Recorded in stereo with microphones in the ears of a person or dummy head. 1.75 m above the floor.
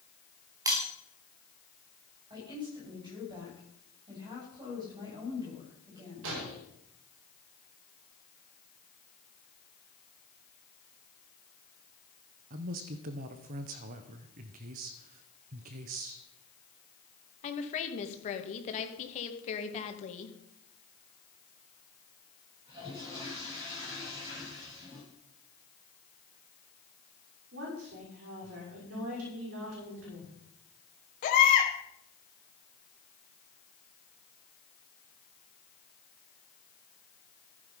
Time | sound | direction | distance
0.7 | breaking glass | 20° right (ahead or behind) | 3.5 m
2.3 | a woman speaking | 20° right (ahead or behind) | 8 m
6.2 | an explosion | 75° right (ahead or behind) | 4.5 m
12.5 | a woman speaking | 40° right (ahead or behind) | 0.9 m
17.4 | a woman speaking | 40° left (ahead or behind) | 2 m
22.7 | a toilet flushing | 30° right (ahead or behind) | 9.5 m
27.5 | a woman speaking | 75° right (ahead or behind) | 6 m
31.2 | a baby crying | 50° left (ahead or behind) | 3 m